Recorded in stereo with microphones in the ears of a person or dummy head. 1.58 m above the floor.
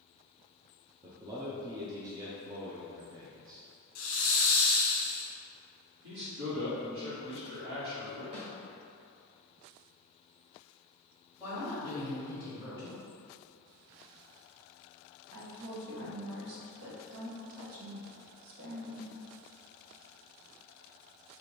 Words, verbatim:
The blood of deity yet flowing in their veins. He stood up and shook Mister Asher. Why not doing anything, Virgil? I told you I'm nursed, but don't touch me. Spare me.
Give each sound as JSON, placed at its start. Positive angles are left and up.
{"t": 1.0, "sound": "a man speaking", "side_deg": -20, "distance_m": 0.5}
{"t": 4.0, "sound": "a hiss", "side_deg": 75, "distance_m": 0.9}
{"t": 6.0, "sound": "a man speaking", "side_deg": -70, "distance_m": 1.7}
{"t": 8.3, "sound": "a snare drum", "side_deg": -25, "distance_m": 1.7}
{"t": 11.4, "sound": "a woman speaking", "side_deg": -15, "distance_m": 1.6}
{"t": 15.3, "sound": "a woman speaking", "side_deg": -70, "distance_m": 0.9}